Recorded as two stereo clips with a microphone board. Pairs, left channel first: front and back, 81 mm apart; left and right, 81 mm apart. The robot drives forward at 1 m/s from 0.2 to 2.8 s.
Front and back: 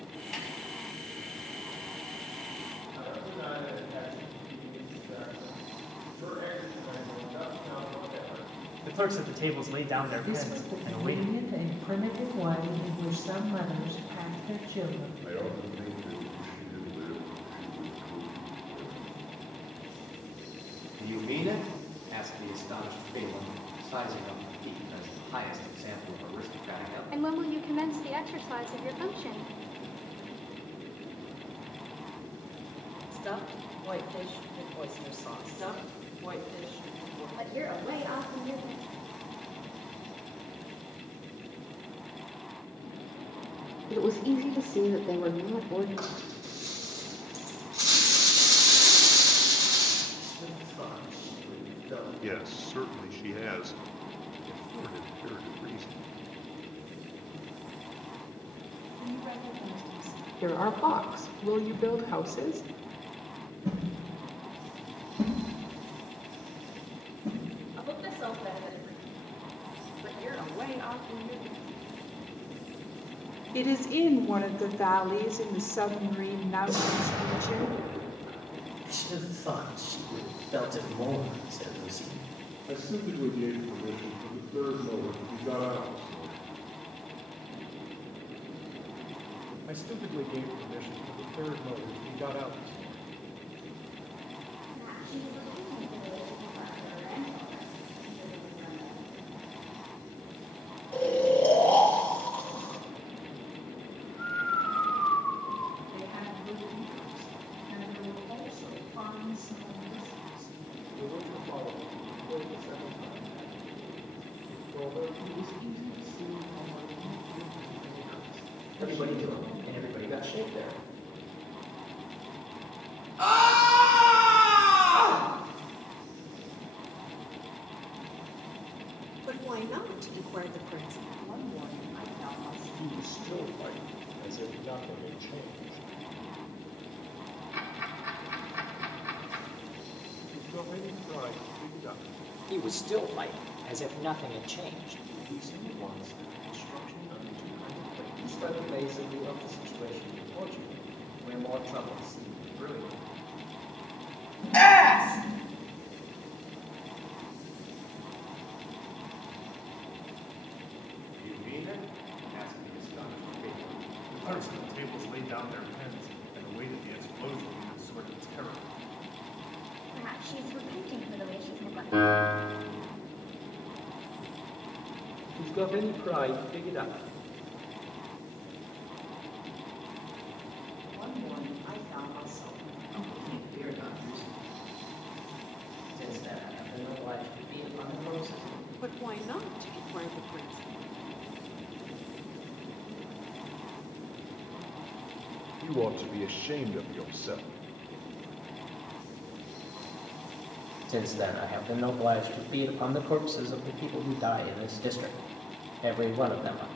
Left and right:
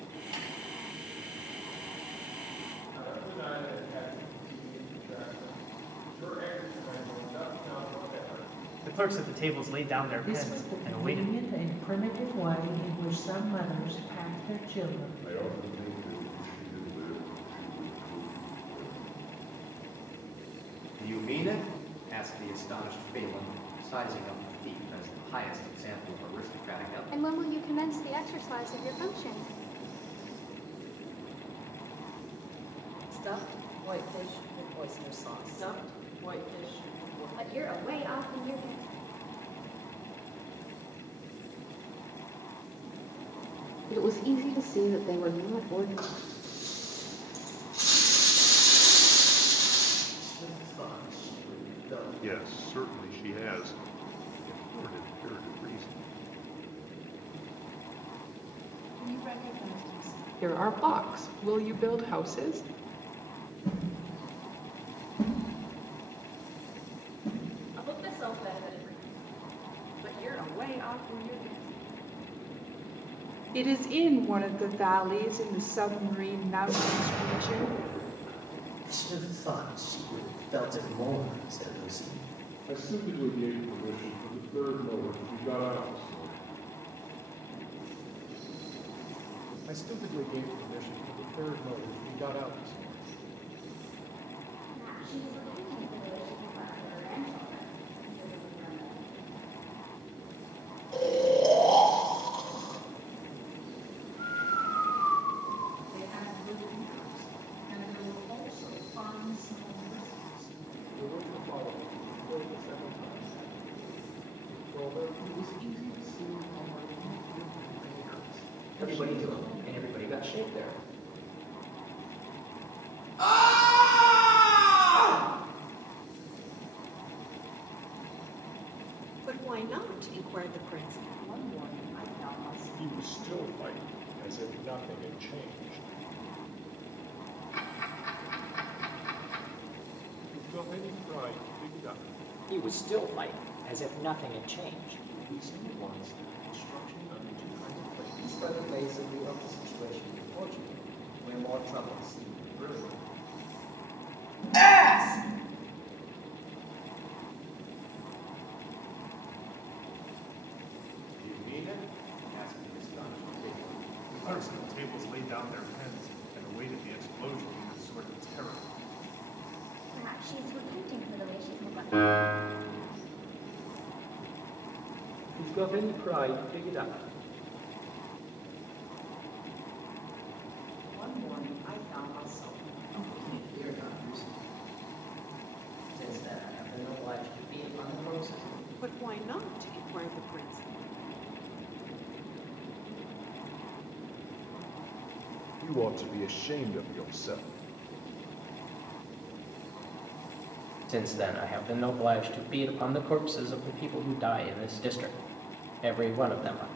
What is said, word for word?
The clerks at the tables laid down their pens and awaited. This was the convenient and primitive way in which some mothers packed their children. I often think that if she did live, she would cook. Do you mean it? Asked the astonished Phelan, sizing up the thief as the highest example of aristocratic elegance. And when will you commence the exercise of your functions? Stuffed whitefish with oyster sauce. Stuffed whitefish with oyster. But you're away off in your picture. It was easy to see that they were not ordinary. Yes, certainly she has, and for an imperative reason. You recognized us. Here are blocks. Will you build houses? I'll put myself benefit for you. But you're away off in your picture. It is in one of the valleys in the submarine mountains region. I should have thought she would have felt it more, Mister Lucy. I simply gave permission for the third motor to be got out, sir. I stupidly gave permission for the third motor to be got out this morning. Perhaps she was repenting for the way she took after her grandchildren. They had good ears, and there were also fine small whiskers. The winter followed, killed the seven times after the day. For although it was easy to see how much he did his neighbors. Everybody doing it, and everybody got shaped there. Ah! But why not? Inquired the prince. One morning I found myself. He was still fighting, as if nothing had changed. Gawain cried, big up. He was still fighting, as if nothing had changed. The reason was that the construction of the two hundred plates, despite the amazingly of the situation in Portugal, where more trouble seemed to be brewing. Ass! Do you mean it? Asked the astonished Phelan. The clerks at the tables laid down their pens and awaited the explosion in a sort of terror. Perhaps she's repenting for the way she's neglected. If he's got any pride, dig it up. One morning, I found myself. I'm looking at the beer doctors. Since then, I have been obliged to be upon the paroxysm. But why not? Inquired the prince. You ought to be ashamed of yourself. Since then, I have been obliged to feed upon the corpses of the people who die in this district. Every one of them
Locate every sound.
0.3 s a snare drum: 90° right, 4.5 m
2.9 s a woman speaking: 160° left, 8 m
8.8 s a man speaking: 155° right, 1.9 m
10.2 s a woman speaking: 140° left, 2.5 m
15.2 s a man speaking: 120° left, 5.5 m
21.0 s a man speaking: 150° left, 5 m
27.1 s a woman speaking: 115° left, 1.0 m
33.1 s a woman speaking: 70° right, 2 m
35.5 s a woman speaking: 95° left, 3.5 m
37.4 s a woman speaking: 155° right, 4 m
43.9 s a woman speaking: 55° left, 0.9 m
46.0 s a rattle: 140° left, 6 m
50.1 s a man speaking: 125° left, 5.5 m
52.2 s a man speaking: 85° left, 0.7 m
59.0 s a woman speaking: 160° right, 3 m
60.4 s a woman speaking: 10° right, 1.4 m
61.7 s a whoosh: 130° left, 5.5 m
67.8 s a woman speaking: 155° right, 5 m
70.0 s a woman speaking: 140° right, 1.4 m
73.5 s a woman speaking: 35° right, 0.9 m
76.7 s an explosion: 155° left, 5 m
78.8 s a man speaking: 135° right, 7 m
82.7 s a man speaking: 120° left, 5.5 m
89.7 s a man speaking: 115° right, 1.5 m
94.7 s a woman speaking: 155° right, 4.5 m
100.9 s snoring: 70° left, 3 m
105.9 s a woman speaking: 165° right, 7.5 m
111.0 s a man speaking: 140° right, 6.5 m
115.2 s a woman speaking: 170° left, 5 m
118.8 s a man speaking: 160° right, 4.5 m
123.2 s a scream: 115° left, 3 m
129.3 s a woman speaking: 155° right, 1.7 m
131.2 s a woman speaking: 130° left, 1.4 m
132.8 s a man speaking: straight ahead, 1.8 m
137.5 s ticking: 130° left, 2.5 m
140.2 s a man speaking: 25° right, 1.2 m
142.5 s a man speaking: 95° left, 1.2 m
145.1 s a man speaking: 85° left, 3 m
148.2 s a man speaking: 130° right, 5 m
154.4 s a shout: 70° left, 2.5 m
161.2 s a man speaking: 120° left, 6 m
164.1 s a man speaking: 50° left, 2.5 m
169.9 s a woman speaking: 100° right, 1.9 m
171.9 s a piano: 150° left, 6.5 m
175.3 s a man speaking: 70° right, 1.6 m
180.9 s a woman speaking: 150° left, 5.5 m
182.9 s a man speaking: 115° right, 5.5 m
186.0 s a man speaking: 135° left, 7 m
188.8 s a woman speaking: 50° left, 0.9 m
195.6 s a man speaking: 120° left, 1.1 m
200.9 s a man speaking: 165° right, 2 m